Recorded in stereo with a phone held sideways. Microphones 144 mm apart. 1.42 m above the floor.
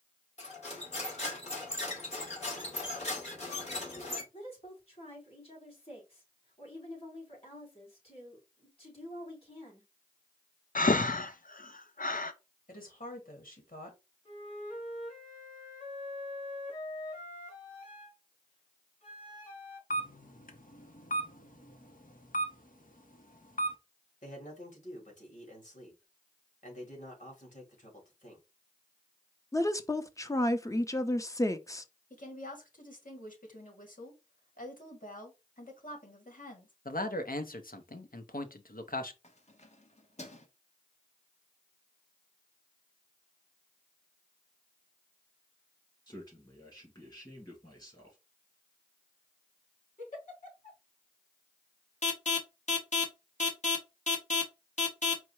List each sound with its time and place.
0.4 s cutlery clinking: 50° left (ahead or behind), 2.0 m
4.3 s a woman speaking: 45° left (ahead or behind), 3 m
10.8 s breathing: 75° left (ahead or behind), 0.5 m
12.7 s a woman speaking: 70° left (ahead or behind), 1.8 m
14.2 s a flute: 40° left (ahead or behind), 1.8 m
19.9 s a camera shutter: 70° left (ahead or behind), 0.8 m
24.2 s a man speaking: 60° left (ahead or behind), 2.5 m
29.5 s a woman speaking: 20° left (ahead or behind), 0.6 m
32.1 s a woman speaking: 70° left (ahead or behind), 1.9 m
36.9 s a man speaking: 85° left, 0.7 m
39.2 s keys jangling: 50° left (ahead or behind), 1.0 m
46.1 s a man speaking: 30° left (ahead or behind), 2 m
50.0 s a giggle: 60° left (ahead or behind), 3.5 m
52.0 s an alarm: 55° left (ahead or behind), 1.3 m